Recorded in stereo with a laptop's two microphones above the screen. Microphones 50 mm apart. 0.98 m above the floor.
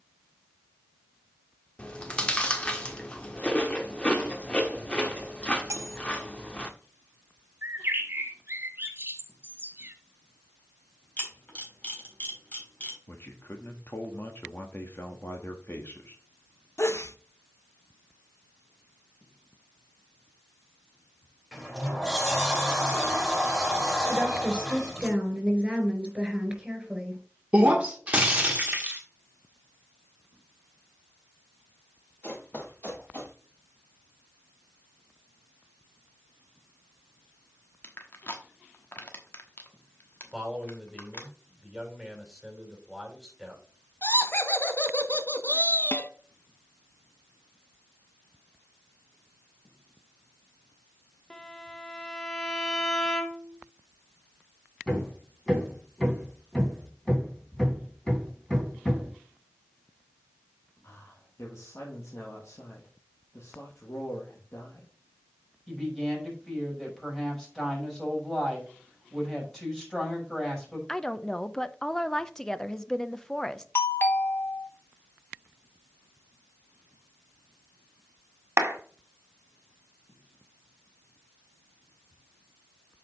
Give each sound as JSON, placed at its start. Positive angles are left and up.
{"t": 1.8, "sound": "chewing", "side_deg": 20, "distance_m": 1.2}
{"t": 5.7, "sound": "cutlery clinking", "side_deg": -70, "distance_m": 0.5}
{"t": 7.6, "sound": "a bird", "side_deg": -45, "distance_m": 1.9}
{"t": 11.2, "sound": "a camera shutter", "side_deg": 30, "distance_m": 3.5}
{"t": 13.1, "sound": "a man speaking", "side_deg": 45, "distance_m": 1.6}
{"t": 16.8, "sound": "a sneeze", "side_deg": 60, "distance_m": 0.6}
{"t": 21.5, "sound": "a sliding door", "side_deg": 5, "distance_m": 4.0}
{"t": 24.1, "sound": "a woman speaking", "side_deg": -15, "distance_m": 4.0}
{"t": 27.5, "sound": "breaking glass", "side_deg": -25, "distance_m": 1.3}
{"t": 32.2, "sound": "running footsteps", "side_deg": 30, "distance_m": 5.0}
{"t": 37.8, "sound": "crushing", "side_deg": 45, "distance_m": 1.1}
{"t": 40.3, "sound": "a man speaking", "side_deg": -5, "distance_m": 4.5}
{"t": 44.0, "sound": "laughter", "side_deg": 45, "distance_m": 1.6}
{"t": 45.9, "sound": "dishes clattering", "side_deg": 40, "distance_m": 0.6}
{"t": 51.3, "sound": "a violin", "side_deg": 15, "distance_m": 0.8}
{"t": 54.9, "sound": "hammering", "side_deg": 10, "distance_m": 3.0}
{"t": 60.8, "sound": "a man speaking", "side_deg": 65, "distance_m": 1.6}
{"t": 65.7, "sound": "a woman speaking", "side_deg": 10, "distance_m": 5.0}
{"t": 70.9, "sound": "a woman speaking", "side_deg": 15, "distance_m": 0.6}
{"t": 73.8, "sound": "a doorbell", "side_deg": 50, "distance_m": 0.9}
{"t": 78.6, "sound": "a clap", "side_deg": -60, "distance_m": 1.6}